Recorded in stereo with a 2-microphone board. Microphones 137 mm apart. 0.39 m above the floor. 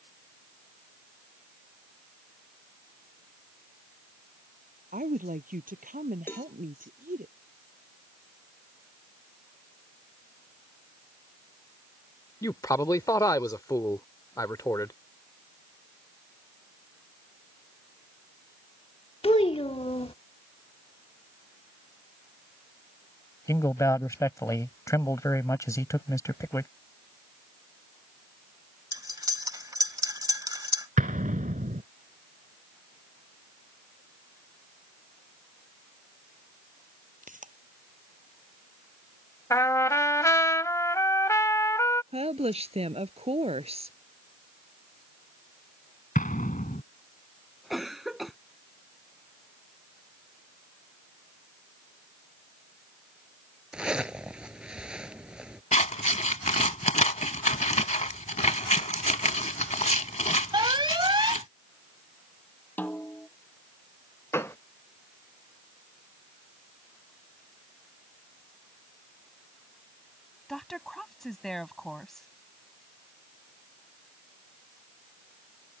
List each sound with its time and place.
4.9 s a woman speaking: 80° right
6.3 s a cowbell: 15° left (ahead or behind)
12.4 s a man speaking: 25° left (ahead or behind)
19.2 s a child speaking: 45° left (ahead or behind)
23.5 s a man speaking: 20° left (ahead or behind)
28.9 s cutlery clinking: 25° right (ahead or behind)
31.0 s an explosion: 70° right (ahead or behind)
37.2 s a pop: 70° right (ahead or behind)
39.5 s a trumpet: 20° left (ahead or behind)
42.1 s a woman speaking: 45° right (ahead or behind)
46.1 s an explosion: 75° left (ahead or behind)
47.7 s a cough: centre (ahead or behind)
53.7 s a zipper: 5° right (ahead or behind)
55.7 s scissors: 60° left (ahead or behind)
60.5 s an alarm: 35° right (ahead or behind)
62.8 s a snare drum: 15° left (ahead or behind)
64.3 s a gunshot: 20° left (ahead or behind)
70.5 s a woman speaking: 5° left (ahead or behind)